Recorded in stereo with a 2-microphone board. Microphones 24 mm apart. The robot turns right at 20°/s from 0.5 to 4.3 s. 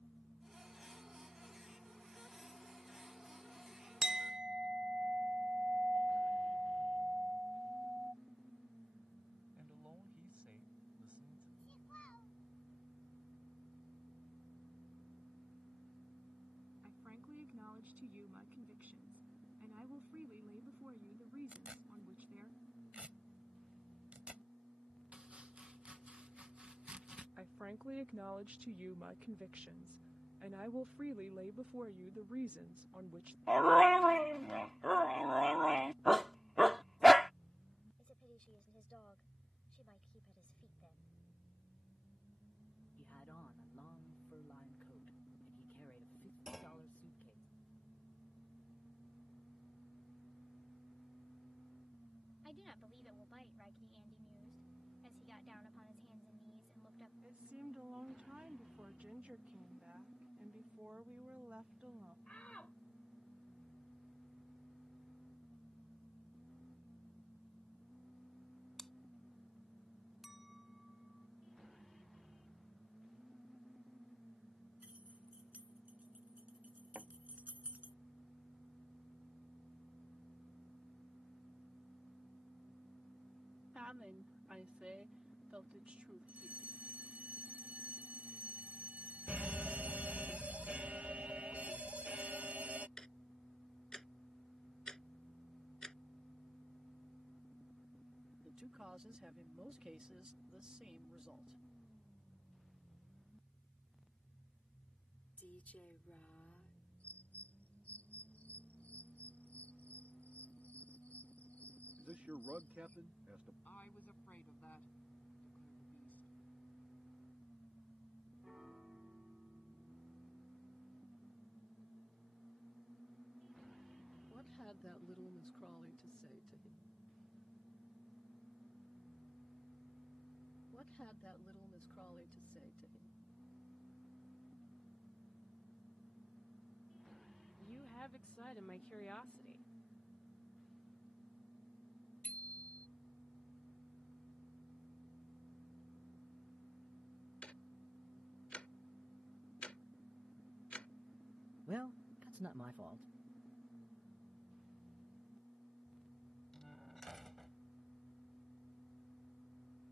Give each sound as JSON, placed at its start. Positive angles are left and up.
{"t": 4.0, "sound": "a clink", "side_deg": -30}
{"t": 9.6, "sound": "a man speaking", "side_deg": -55}
{"t": 11.6, "sound": "a child speaking", "side_deg": 50}
{"t": 16.8, "sound": "a woman speaking", "side_deg": -80}
{"t": 21.5, "sound": "tearing paper", "side_deg": -55}
{"t": 25.1, "sound": "chopping", "side_deg": -50}
{"t": 27.4, "sound": "a woman speaking", "side_deg": -55}
{"t": 33.5, "sound": "a dog barking", "side_deg": 5}
{"t": 38.0, "sound": "a woman speaking", "side_deg": 45}
{"t": 43.0, "sound": "a man speaking", "side_deg": 80}
{"t": 46.5, "sound": "a clunk", "side_deg": -5}
{"t": 52.4, "sound": "a woman speaking", "side_deg": -10}
{"t": 57.2, "sound": "a woman speaking", "side_deg": -55}
{"t": 62.3, "sound": "a shout", "side_deg": 55}
{"t": 68.8, "sound": "chewing", "side_deg": 25}
{"t": 70.2, "sound": "a clink", "side_deg": -5}
{"t": 74.8, "sound": "keys jangling", "side_deg": -70}
{"t": 77.0, "sound": "a thud", "side_deg": -60}
{"t": 83.8, "sound": "a woman speaking", "side_deg": -55}
{"t": 86.3, "sound": "a fire alarm", "side_deg": -80}
{"t": 89.3, "sound": "a fire alarm", "side_deg": -75}
{"t": 93.0, "sound": "ticking", "side_deg": 35}
{"t": 98.4, "sound": "a man speaking", "side_deg": -35}
{"t": 105.4, "sound": "a woman speaking", "side_deg": 75}
{"t": 107.0, "sound": "a bird", "side_deg": 80}
{"t": 112.0, "sound": "a man speaking", "side_deg": -80}
{"t": 113.7, "sound": "a woman speaking", "side_deg": 90}
{"t": 118.4, "sound": "a piano", "side_deg": -40}
{"t": 124.3, "sound": "a woman speaking", "side_deg": 35}
{"t": 130.7, "sound": "a woman speaking", "side_deg": 55}
{"t": 137.6, "sound": "a woman speaking", "side_deg": 50}
{"t": 142.2, "sound": "a bicycle bell", "side_deg": 80}
{"t": 147.4, "sound": "ticking", "side_deg": 55}
{"t": 151.7, "sound": "a man speaking", "side_deg": -65}
{"t": 156.5, "sound": "a door slam", "side_deg": 15}